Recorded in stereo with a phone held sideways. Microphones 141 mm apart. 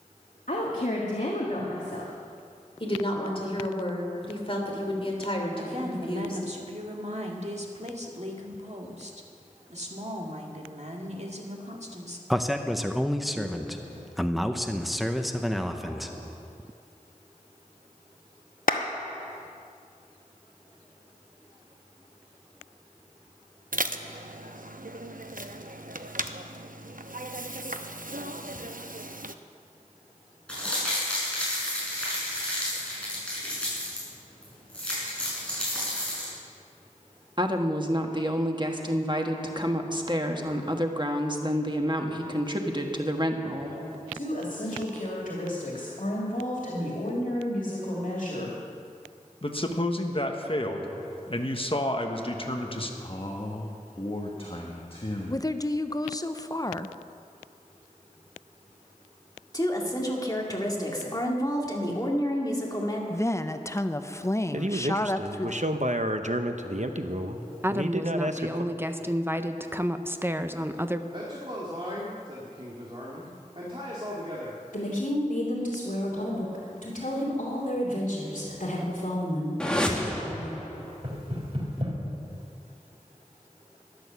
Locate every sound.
0.5 s a woman speaking: 65° left (ahead or behind), 1.8 m
2.8 s a woman speaking: 40° left (ahead or behind), 3 m
5.6 s a woman speaking: 55° right (ahead or behind), 1.9 m
12.3 s a man speaking: centre (ahead or behind), 0.7 m
18.7 s a clap: 80° left, 1.0 m
23.7 s dishes clattering: 75° right (ahead or behind), 0.6 m
30.5 s crumpling: 10° left (ahead or behind), 6 m
37.4 s a woman speaking: 35° right (ahead or behind), 1.3 m
44.1 s a woman speaking: 70° left (ahead or behind), 2.5 m
49.4 s a man speaking: 40° left (ahead or behind), 1.3 m
53.0 s a man speaking: 40° left (ahead or behind), 1.4 m
55.3 s a woman speaking: 25° left (ahead or behind), 0.6 m
59.5 s a woman speaking: 25° left (ahead or behind), 2 m
63.1 s a woman speaking: 20° left (ahead or behind), 0.6 m
64.5 s a man speaking: 60° right (ahead or behind), 0.8 m
67.6 s a woman speaking: 15° right (ahead or behind), 0.6 m
71.1 s a man speaking: 40° right (ahead or behind), 2.0 m
74.7 s a woman speaking: 70° left (ahead or behind), 3 m
79.6 s a whoosh: 5° left (ahead or behind), 2 m
81.0 s knocking: 45° right (ahead or behind), 3 m